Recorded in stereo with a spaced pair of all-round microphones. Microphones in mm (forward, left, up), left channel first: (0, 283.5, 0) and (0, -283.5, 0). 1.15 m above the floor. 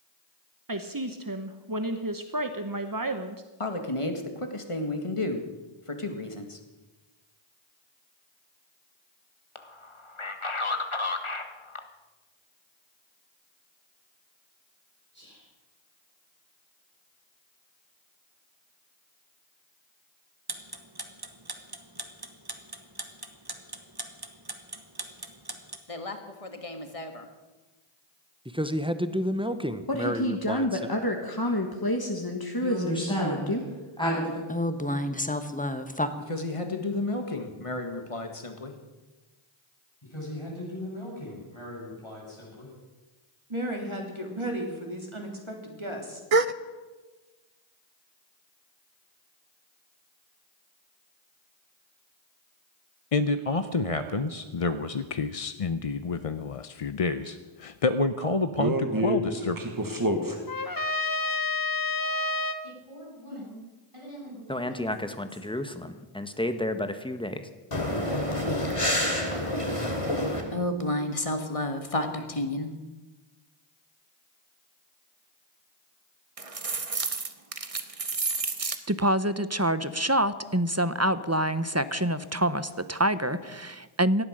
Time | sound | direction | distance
0.7 | a woman speaking | 35° right (ahead or behind) | 0.8 m
3.6 | a man speaking | 60° left (ahead or behind) | 2.0 m
9.6 | a man speaking | 60° left (ahead or behind) | 1.7 m
15.1 | whispering | 20° left (ahead or behind) | 6 m
20.5 | ticking | 40° right (ahead or behind) | 1.3 m
25.9 | a woman speaking | 75° left (ahead or behind) | 1.9 m
28.4 | a man speaking | 10° right (ahead or behind) | 0.9 m
29.9 | a woman speaking | 40° left (ahead or behind) | 1.4 m
32.6 | a woman speaking | 10° left (ahead or behind) | 8 m
34.5 | a woman speaking | 15° left (ahead or behind) | 1.3 m
36.2 | a man speaking | 65° left (ahead or behind) | 1.9 m
40.0 | a man speaking | 55° left (ahead or behind) | 7.5 m
43.5 | a woman speaking | 55° right (ahead or behind) | 3 m
46.3 | a gasp | 75° right (ahead or behind) | 0.6 m
53.1 | a man speaking | 75° left (ahead or behind) | 0.7 m
58.6 | a man speaking | 35° right (ahead or behind) | 1.6 m
60.5 | a trumpet | 35° left (ahead or behind) | 1.2 m
62.6 | a woman speaking | 65° right (ahead or behind) | 7.5 m
64.5 | a man speaking | 10° left (ahead or behind) | 1.2 m
67.7 | breathing | 70° left (ahead or behind) | 2 m
70.5 | a woman speaking | 75° left (ahead or behind) | 1.7 m
76.4 | keys jangling | 75° right (ahead or behind) | 1.1 m
78.9 | a woman speaking | 30° right (ahead or behind) | 0.6 m